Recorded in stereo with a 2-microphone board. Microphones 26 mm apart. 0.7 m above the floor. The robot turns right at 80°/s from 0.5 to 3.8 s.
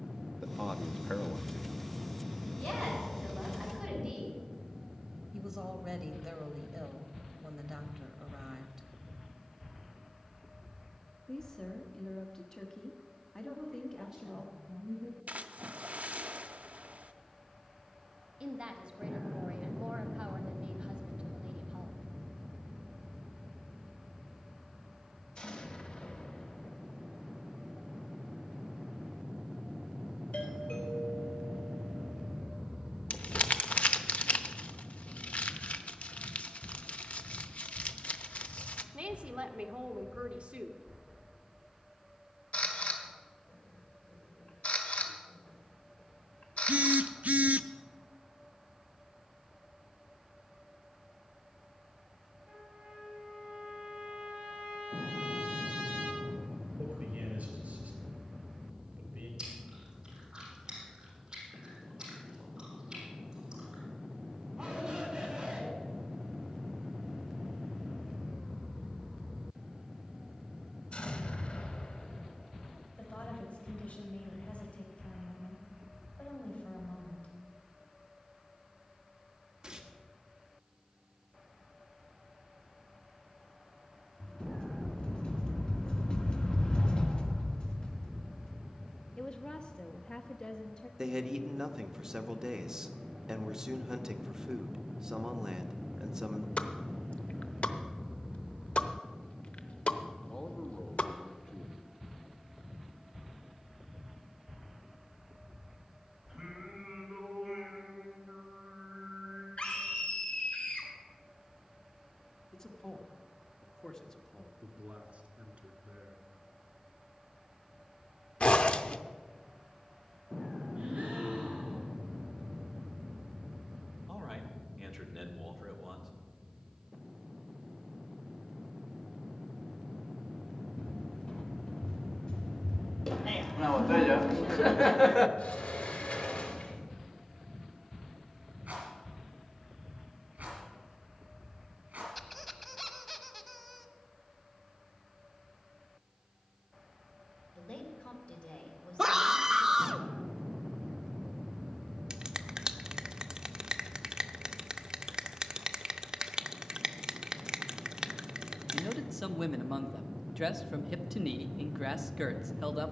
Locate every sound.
0.4 s a man speaking: 15° right, 0.6 m; by 1.8 s 90° left, 0.6 m
2.6 s a woman speaking: 105° left, 6 m; by 4.3 s 160° right, 6 m
5.3 s a woman speaking: 15° right (ahead or behind), 1.1 m
11.3 s a woman speaking: 20° left (ahead or behind), 1.0 m
13.4 s a woman speaking: 25° right (ahead or behind), 5.5 m
15.3 s a splash: 75° right (ahead or behind), 0.6 m
18.4 s a woman speaking: 45° right (ahead or behind), 1.1 m
25.4 s an explosion: 40° left (ahead or behind), 1.4 m
30.3 s a doorbell: 75° left (ahead or behind), 4.5 m
33.1 s crumpling: 65° left (ahead or behind), 0.7 m
38.9 s a woman speaking: 55° right (ahead or behind), 1.0 m
42.5 s a camera shutter: 70° left (ahead or behind), 1.7 m
46.7 s a phone buzzing: 80° right, 0.5 m
52.5 s a trumpet: 35° right (ahead or behind), 7 m
56.8 s a man speaking: 75° right (ahead or behind), 3 m
59.4 s chewing: 30° right (ahead or behind), 6.5 m
64.6 s a shout: 30° right (ahead or behind), 6.5 m
70.9 s an explosion: 60° left (ahead or behind), 1.5 m
73.0 s a woman speaking: 80° left, 4 m
79.6 s tearing paper: 30° right (ahead or behind), 1.5 m
84.2 s a rattle: 45° left (ahead or behind), 1.9 m
89.2 s a woman speaking: 35° left (ahead or behind), 0.7 m
91.0 s a man speaking: 25° right (ahead or behind), 0.9 m
96.6 s a pop: 55° left (ahead or behind), 0.8 m
100.3 s a man speaking: 35° left (ahead or behind), 0.9 m
106.3 s singing: 15° right (ahead or behind), 5 m
109.6 s a scream: 60° left (ahead or behind), 5 m
112.5 s a man speaking: 25° left (ahead or behind), 1.1 m
114.6 s a man speaking: 60° right (ahead or behind), 1.7 m
118.4 s a zipper: 55° left (ahead or behind), 0.8 m
120.8 s a gasp: 50° right (ahead or behind), 7.5 m
124.1 s a man speaking: 5° right (ahead or behind), 1.8 m
130.8 s a cupboard door: 50° left (ahead or behind), 5.5 m
133.1 s laughter: 15° left (ahead or behind), 0.8 m
135.4 s a sliding door: 80° left, 2 m
138.7 s a rattle: 75° right (ahead or behind), 4 m
142.2 s a squeak: 5° left (ahead or behind), 0.9 m
147.6 s a woman speaking: 55° left (ahead or behind), 2.5 m
149.0 s a scream: 20° right (ahead or behind), 0.7 m
152.1 s a finger snap: 30° right (ahead or behind), 0.7 m
158.7 s a man speaking: 10° right (ahead or behind), 0.8 m